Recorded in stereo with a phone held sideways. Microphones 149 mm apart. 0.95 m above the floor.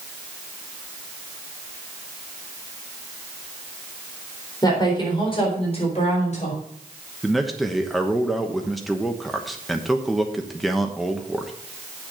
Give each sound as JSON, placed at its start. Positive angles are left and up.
{"t": 4.6, "sound": "a woman speaking", "side_deg": 25, "distance_m": 3.5}
{"t": 7.2, "sound": "a man speaking", "side_deg": 0, "distance_m": 0.9}